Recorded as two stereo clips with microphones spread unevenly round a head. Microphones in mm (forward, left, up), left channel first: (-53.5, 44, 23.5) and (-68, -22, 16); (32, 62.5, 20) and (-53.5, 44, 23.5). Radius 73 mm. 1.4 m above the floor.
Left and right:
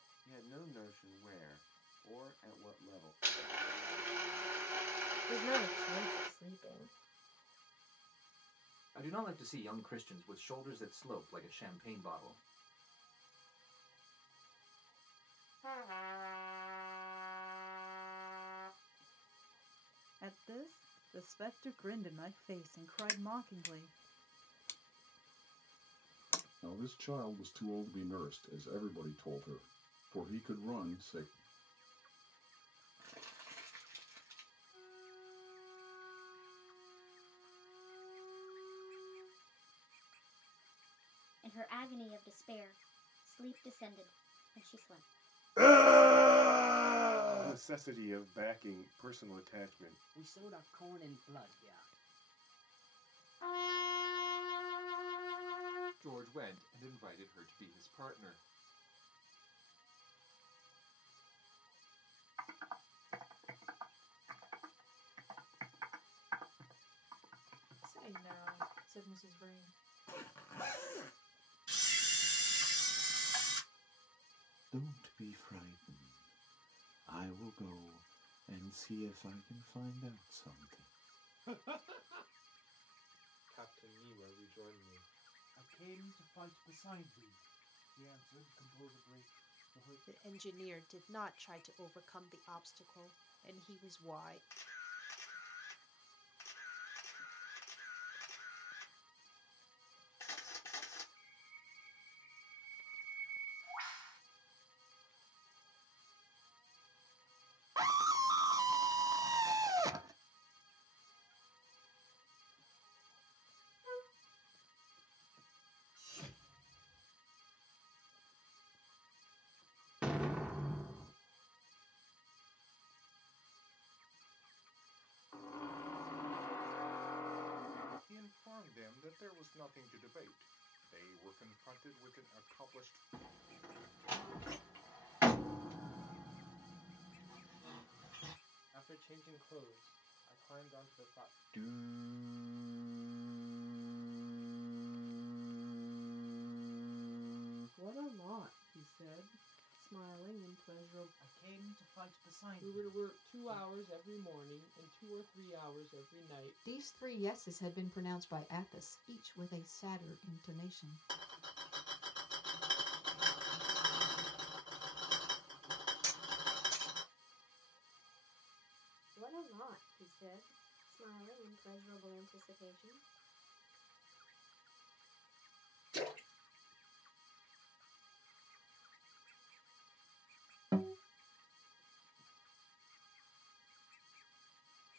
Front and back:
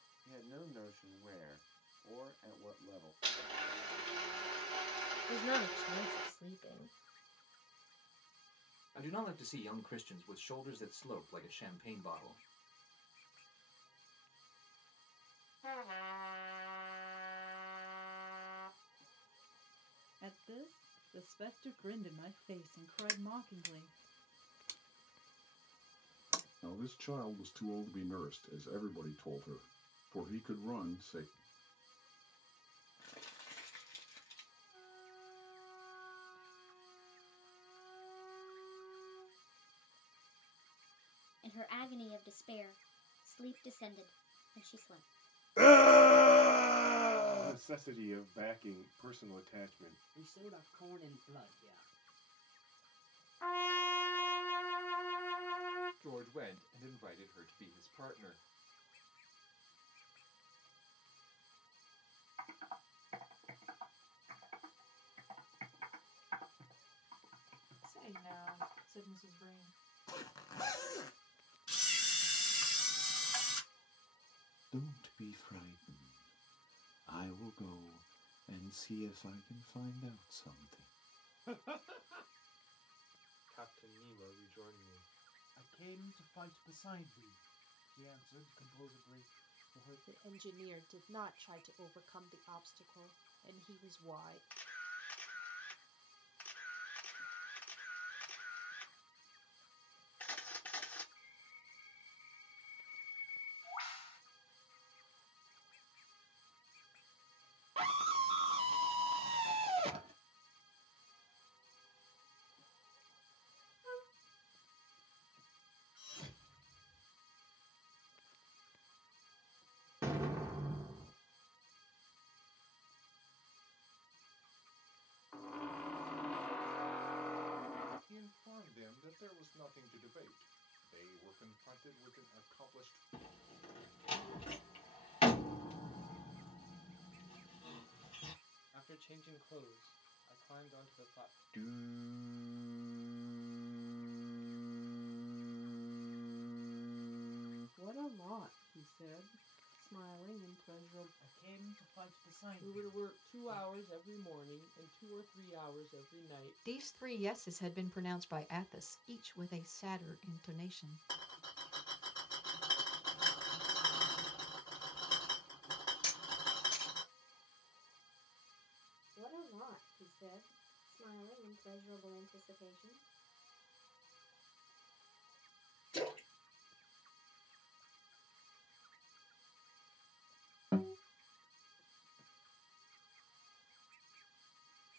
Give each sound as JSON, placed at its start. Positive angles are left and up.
{"t": 0.2, "sound": "a man speaking", "azimuth_deg": 135, "distance_m": 0.7}
{"t": 3.2, "sound": "a blender", "azimuth_deg": -155, "distance_m": 1.3}
{"t": 5.3, "sound": "a woman speaking", "azimuth_deg": 0, "distance_m": 0.9}
{"t": 8.9, "sound": "a man speaking", "azimuth_deg": -20, "distance_m": 1.0}
{"t": 15.6, "sound": "a trumpet", "azimuth_deg": 25, "distance_m": 1.0}
{"t": 20.2, "sound": "a woman speaking", "azimuth_deg": -145, "distance_m": 0.5}
{"t": 23.0, "sound": "crushing", "azimuth_deg": 135, "distance_m": 0.6}
{"t": 26.6, "sound": "a man speaking", "azimuth_deg": -70, "distance_m": 0.9}
{"t": 31.3, "sound": "crumpling", "azimuth_deg": -50, "distance_m": 0.7}
{"t": 34.7, "sound": "a flute", "azimuth_deg": -75, "distance_m": 2.0}
{"t": 41.4, "sound": "a woman speaking", "azimuth_deg": -5, "distance_m": 0.6}
{"t": 45.6, "sound": "a shout", "azimuth_deg": -40, "distance_m": 0.6}
{"t": 47.4, "sound": "a man speaking", "azimuth_deg": -120, "distance_m": 0.9}
{"t": 50.1, "sound": "a man speaking", "azimuth_deg": -135, "distance_m": 0.7}
{"t": 53.4, "sound": "a trumpet", "azimuth_deg": 80, "distance_m": 0.6}
{"t": 56.0, "sound": "a woman speaking", "azimuth_deg": -85, "distance_m": 1.0}
{"t": 62.4, "sound": "typing on a keyboard", "azimuth_deg": -125, "distance_m": 0.8}
{"t": 67.8, "sound": "a woman speaking", "azimuth_deg": -80, "distance_m": 1.8}
{"t": 70.1, "sound": "a zipper", "azimuth_deg": 40, "distance_m": 0.5}
{"t": 71.7, "sound": "a camera shutter", "azimuth_deg": -75, "distance_m": 2.0}
{"t": 74.7, "sound": "a man speaking", "azimuth_deg": -40, "distance_m": 0.6}
{"t": 81.5, "sound": "laughter", "azimuth_deg": -80, "distance_m": 0.7}
{"t": 83.5, "sound": "a man speaking", "azimuth_deg": -75, "distance_m": 1.6}
{"t": 85.6, "sound": "a man speaking", "azimuth_deg": 45, "distance_m": 0.7}
{"t": 90.1, "sound": "a woman speaking", "azimuth_deg": 170, "distance_m": 0.6}
{"t": 94.5, "sound": "a camera shutter", "azimuth_deg": 80, "distance_m": 0.7}
{"t": 101.2, "sound": "a bird", "azimuth_deg": -20, "distance_m": 1.6}
{"t": 107.8, "sound": "a scream", "azimuth_deg": -135, "distance_m": 0.7}
{"t": 113.8, "sound": "a flute", "azimuth_deg": -70, "distance_m": 0.8}
{"t": 116.0, "sound": "a thud", "azimuth_deg": -80, "distance_m": 2.0}
{"t": 120.0, "sound": "an explosion", "azimuth_deg": -175, "distance_m": 0.6}
{"t": 125.3, "sound": "a squeak", "azimuth_deg": 90, "distance_m": 0.5}
{"t": 128.1, "sound": "a man speaking", "azimuth_deg": -155, "distance_m": 1.0}
{"t": 133.1, "sound": "a door slam", "azimuth_deg": -25, "distance_m": 1.0}
{"t": 138.7, "sound": "a man speaking", "azimuth_deg": 5, "distance_m": 0.9}
{"t": 141.5, "sound": "singing", "azimuth_deg": -70, "distance_m": 0.9}
{"t": 147.8, "sound": "a woman speaking", "azimuth_deg": -70, "distance_m": 0.7}
{"t": 151.2, "sound": "a man speaking", "azimuth_deg": -115, "distance_m": 1.3}
{"t": 152.6, "sound": "a woman speaking", "azimuth_deg": -55, "distance_m": 0.7}
{"t": 156.7, "sound": "a woman speaking", "azimuth_deg": 100, "distance_m": 0.8}
{"t": 161.1, "sound": "a rattle", "azimuth_deg": -60, "distance_m": 1.5}
{"t": 166.0, "sound": "a camera shutter", "azimuth_deg": -40, "distance_m": 1.2}
{"t": 169.2, "sound": "a woman speaking", "azimuth_deg": -130, "distance_m": 1.1}
{"t": 175.9, "sound": "a splash", "azimuth_deg": -70, "distance_m": 1.4}
{"t": 180.7, "sound": "a guitar", "azimuth_deg": -105, "distance_m": 0.8}